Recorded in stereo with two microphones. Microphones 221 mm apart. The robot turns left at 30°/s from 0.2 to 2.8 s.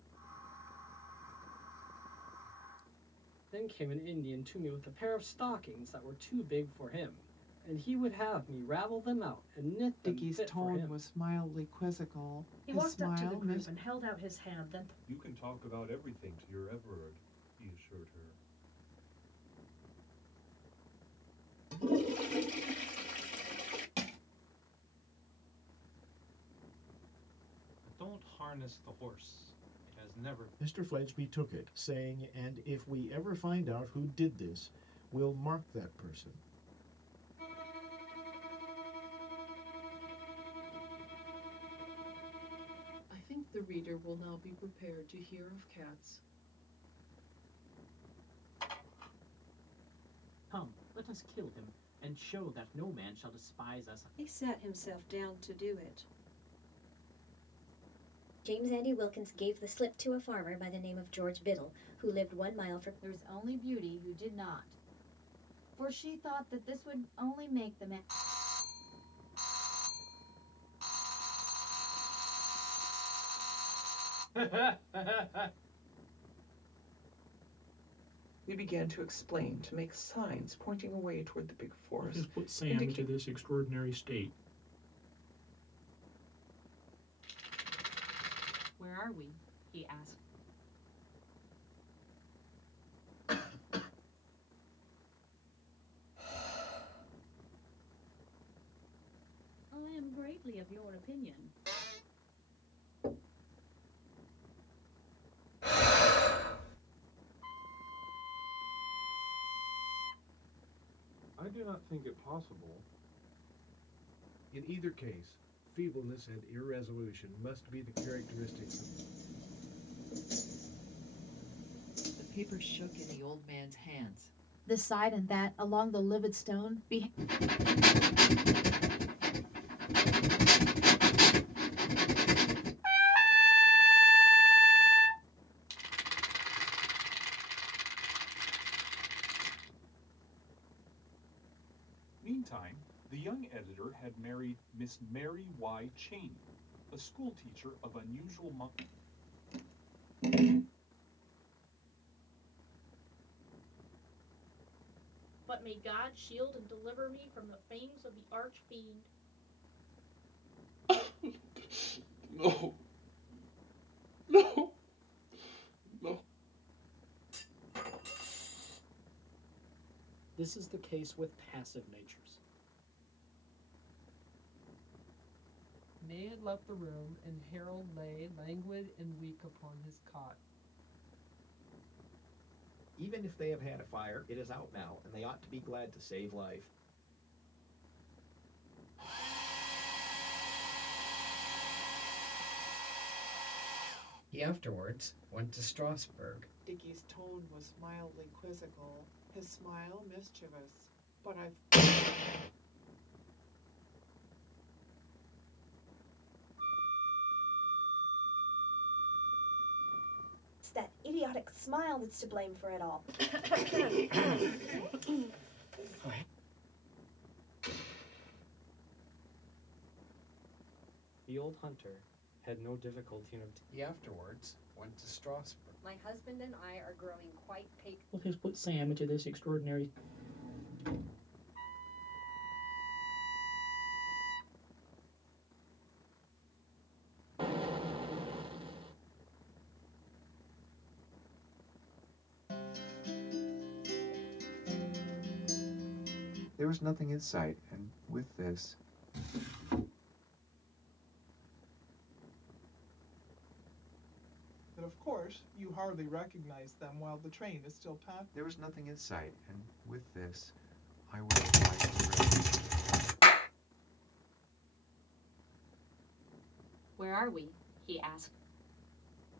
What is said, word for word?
Then came an Indian to me with a pair of stockings that were too big for him, and he would have me ravel them out and knit them Dickie's fit tone for him. Was mildly quizzical. He his walked up to the group mis- and held out his hand. Then you can talk about everything to your Everard, he assured her. Don't harness the horse. It has never... Mister Fledgeby took it, saying, and if we ever find out who did this, we'll mark that person. I think the reader will now be prepared to hear of cats. Come, let us kill him, and show that no man shall despise us. He sat himself down to do it. James Andy Wilkins gave the slip to a farmer by the name of George Biddle, who lived one mile from... There was only Beauty who did not, for she thought that this would only make the man... We began to explain, to make signs pointing away toward the big forest. What has put Sam into keep... this extraordinary state? Where are we? He asked. I am greatly of your opinion. I do not think it possible. In either case, feebleness and irresolution must be the characteristics of... The paper shook in the old man's hands. This side and that, along the livid stone, be... Meantime, the young editor had married Miss Mary Y. Cheney, a schoolteacher of unusual mo- But may God shield and deliver me from the fangs of the arch-fiend. No. No. No. This is the case with passive natures. May had left the room, and Harold lay languid and weak upon his cot. Even if they have had a fire, it is out now, and they ought to be glad to save life. He afterwards went to Strasbourg. Dickie's tone was mildly quizzical, his smile mischievous. But I've... It's that idiotic smile that's to blame for it all. The old hunter had no difficulty in obtaining. He afterwards went to Strasbourg. My husband and I are growing quite patient. What has put Sam into this extraordinary... There was nothing in sight, and with this... But of course, you hardly recognize them while the train is still passing. There was nothing in sight, and with this, I would have liked to... Where are we? He asked.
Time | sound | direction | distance
3.5 | a man speaking | 5° left (ahead or behind) | 1.5 m
10.0 | a woman speaking | centre (ahead or behind) | 0.8 m
12.7 | a woman speaking | 30° right (ahead or behind) | 1.8 m
15.1 | a man speaking | 20° left (ahead or behind) | 1.4 m
21.7 | a toilet flushing | 35° right (ahead or behind) | 1.3 m
24.0 | crushing | 30° right (ahead or behind) | 1.2 m
27.9 | a man speaking | 30° right (ahead or behind) | 1.7 m
30.6 | a man speaking | 20° right (ahead or behind) | 1.0 m
37.4 | a violin | 45° left (ahead or behind) | 1.4 m
43.1 | a woman speaking | 40° left (ahead or behind) | 1.3 m
48.6 | dishes clattering | 20° left (ahead or behind) | 1.5 m
50.5 | a man speaking | 15° right (ahead or behind) | 1.1 m
54.2 | a woman speaking | 30° left (ahead or behind) | 1.6 m
58.5 | a woman speaking | 35° left (ahead or behind) | 1.1 m
63.0 | a woman speaking | 20° right (ahead or behind) | 1.2 m
68.1 | a doorbell | 30° right (ahead or behind) | 1.7 m
74.3 | laughter | 15° right (ahead or behind) | 1.7 m
78.5 | a woman speaking | 40° left (ahead or behind) | 1.1 m
82.0 | a man speaking | centre (ahead or behind) | 1.8 m
87.2 | a rattle | 35° right (ahead or behind) | 1.1 m
88.8 | a woman speaking | 10° left (ahead or behind) | 1.4 m
93.3 | a cough | 20° left (ahead or behind) | 1.9 m
96.2 | breathing | 30° left (ahead or behind) | 1.1 m
99.7 | a woman speaking | 45° left (ahead or behind) | 1.3 m
101.7 | a cupboard door | 50° right (ahead or behind) | 0.6 m
103.0 | knocking | 40° right (ahead or behind) | 0.8 m
105.6 | breathing | 55° left (ahead or behind) | 1.0 m
107.4 | a trumpet | 25° left (ahead or behind) | 0.9 m
111.4 | a man speaking | 20° right (ahead or behind) | 0.9 m
114.5 | a man speaking | 50° left (ahead or behind) | 1.2 m
118.0 | keys jangling | 50° left (ahead or behind) | 1.2 m
122.2 | a woman speaking | 35° left (ahead or behind) | 0.9 m
124.7 | a woman speaking | 10° left (ahead or behind) | 0.7 m
127.2 | breathing | 35° left (ahead or behind) | 1.6 m
132.8 | a trumpet | 10° right (ahead or behind) | 0.6 m
135.7 | a rattle | 15° right (ahead or behind) | 0.8 m
142.2 | a man speaking | 25° left (ahead or behind) | 1.4 m
148.8 | scissors | 30° right (ahead or behind) | 0.6 m
155.5 | a woman speaking | 30° right (ahead or behind) | 1.1 m
160.9 | crying | 30° right (ahead or behind) | 0.5 m
167.3 | a clunk | 25° right (ahead or behind) | 1.4 m
170.4 | a man speaking | 30° right (ahead or behind) | 1.0 m
176.0 | a woman speaking | 25° right (ahead or behind) | 1.0 m
183.0 | a man speaking | 5° left (ahead or behind) | 1.2 m
189.0 | a hair dryer | 20° right (ahead or behind) | 1.1 m
194.3 | a man speaking | 35° right (ahead or behind) | 1.5 m
196.7 | a woman speaking | 30° right (ahead or behind) | 1.1 m
201.7 | an explosion | 35° left (ahead or behind) | 0.6 m
206.6 | a flute | 10° left (ahead or behind) | 1.9 m
210.6 | a woman speaking | 25° right (ahead or behind) | 1.7 m
213.1 | throat clearing | 35° right (ahead or behind) | 0.7 m
217.6 | an explosion | 55° left (ahead or behind) | 0.9 m
221.3 | a man speaking | 30° left (ahead or behind) | 1.1 m
223.7 | a man speaking | 15° left (ahead or behind) | 1.6 m
225.8 | a woman speaking | 5° left (ahead or behind) | 1.7 m
228.1 | a man speaking | 20° left (ahead or behind) | 1.2 m
230.0 | a sliding door | 65° right (ahead or behind) | 0.6 m
231.6 | a trumpet | 30° left (ahead or behind) | 1.6 m
237.4 | an explosion | 25° right (ahead or behind) | 0.5 m
242.5 | a guitar | 45° left (ahead or behind) | 0.8 m
246.6 | a man speaking | 15° right (ahead or behind) | 1.2 m
249.1 | a drawer | 55° right (ahead or behind) | 0.9 m
254.8 | a woman speaking | centre (ahead or behind) | 1.4 m
258.4 | a man speaking | centre (ahead or behind) | 0.9 m
261.3 | typing on a keyboard | centre (ahead or behind) | 1.0 m
263.2 | a clap | 25° left (ahead or behind) | 0.7 m
267.0 | a woman speaking | 25° right (ahead or behind) | 1.4 m